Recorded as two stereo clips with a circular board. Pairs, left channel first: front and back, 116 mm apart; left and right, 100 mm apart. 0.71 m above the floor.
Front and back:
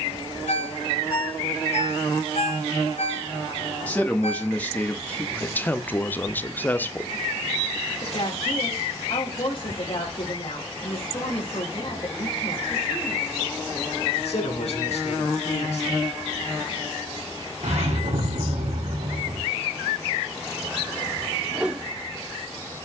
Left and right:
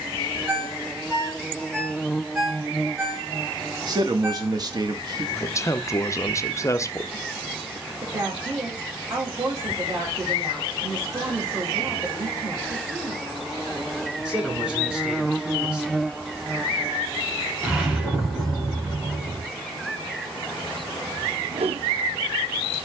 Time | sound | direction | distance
0.5 | a ringtone | 25° right | 4.5 m
3.9 | a man speaking | 70° right | 1.3 m
5.3 | a man speaking | 60° left | 0.5 m
8.0 | a woman speaking | 40° right | 4 m
14.2 | a man speaking | 10° right | 2.5 m
17.6 | a whoosh | 170° right | 3.5 m
21.5 | a whoosh | 100° right | 0.6 m